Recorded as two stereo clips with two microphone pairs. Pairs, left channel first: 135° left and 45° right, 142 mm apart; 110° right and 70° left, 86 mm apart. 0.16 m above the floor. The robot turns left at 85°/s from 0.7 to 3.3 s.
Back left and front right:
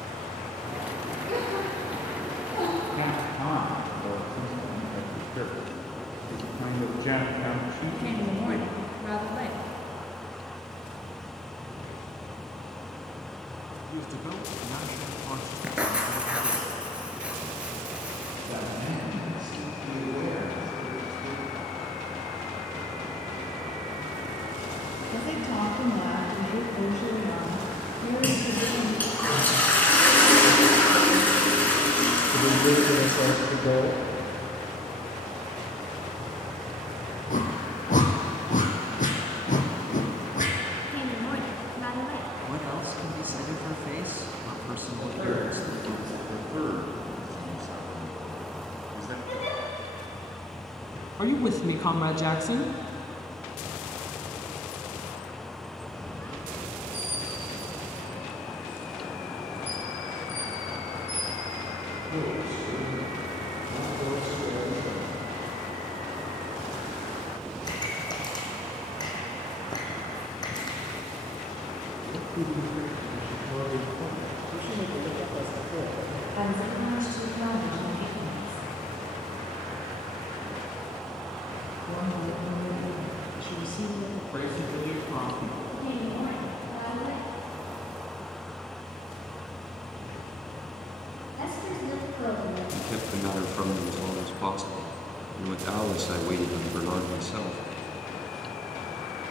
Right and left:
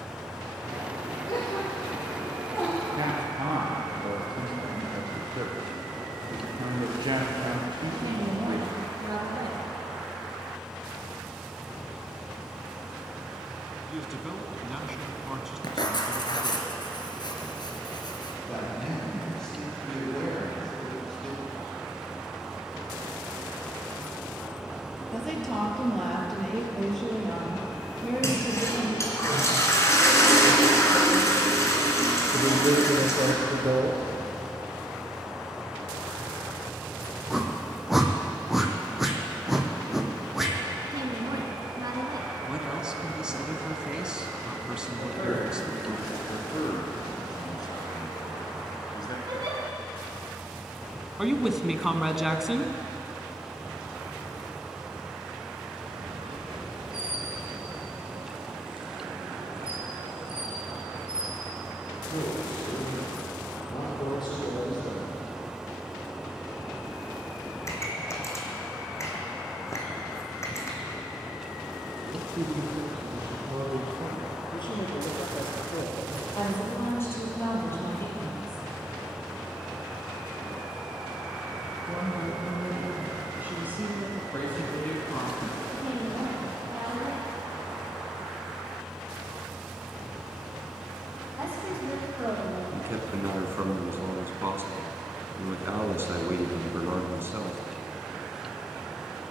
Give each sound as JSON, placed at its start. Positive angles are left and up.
{"t": 1.3, "sound": "a gasp", "azimuth_deg": -65, "distance_m": 3.5}
{"t": 3.0, "sound": "a man speaking", "azimuth_deg": 100, "distance_m": 2.5}
{"t": 7.9, "sound": "a woman speaking", "azimuth_deg": 40, "distance_m": 3.0}
{"t": 13.9, "sound": "a man speaking", "azimuth_deg": 145, "distance_m": 1.7}
{"t": 15.6, "sound": "writing", "azimuth_deg": -130, "distance_m": 1.7}
{"t": 18.5, "sound": "a man speaking", "azimuth_deg": -30, "distance_m": 5.0}
{"t": 25.1, "sound": "a woman speaking", "azimuth_deg": 160, "distance_m": 3.5}
{"t": 28.2, "sound": "a toilet flushing", "azimuth_deg": -155, "distance_m": 2.5}
{"t": 32.3, "sound": "a man speaking", "azimuth_deg": 95, "distance_m": 2.5}
{"t": 37.3, "sound": "a whoosh", "azimuth_deg": 155, "distance_m": 1.8}
{"t": 40.8, "sound": "a woman speaking", "azimuth_deg": 60, "distance_m": 1.8}
{"t": 42.5, "sound": "a man speaking", "azimuth_deg": 5, "distance_m": 1.3}
{"t": 45.0, "sound": "a man speaking", "azimuth_deg": -70, "distance_m": 7.0}
{"t": 46.3, "sound": "a man speaking", "azimuth_deg": -105, "distance_m": 2.0}
{"t": 49.3, "sound": "a giggle", "azimuth_deg": 100, "distance_m": 4.0}
{"t": 51.2, "sound": "a woman speaking", "azimuth_deg": 150, "distance_m": 1.1}
{"t": 55.8, "sound": "a squeak", "azimuth_deg": 55, "distance_m": 1.7}
{"t": 62.1, "sound": "a man speaking", "azimuth_deg": -85, "distance_m": 6.5}
{"t": 67.6, "sound": "a pop", "azimuth_deg": -170, "distance_m": 2.5}
{"t": 72.0, "sound": "a man speaking", "azimuth_deg": 25, "distance_m": 1.9}
{"t": 74.5, "sound": "a man speaking", "azimuth_deg": -125, "distance_m": 3.0}
{"t": 76.3, "sound": "a woman speaking", "azimuth_deg": -50, "distance_m": 4.0}
{"t": 81.9, "sound": "a woman speaking", "azimuth_deg": 120, "distance_m": 1.4}
{"t": 84.3, "sound": "a woman speaking", "azimuth_deg": -160, "distance_m": 1.8}
{"t": 85.7, "sound": "a woman speaking", "azimuth_deg": 140, "distance_m": 3.0}
{"t": 91.4, "sound": "a woman speaking", "azimuth_deg": 135, "distance_m": 6.0}
{"t": 92.7, "sound": "a man speaking", "azimuth_deg": 40, "distance_m": 1.4}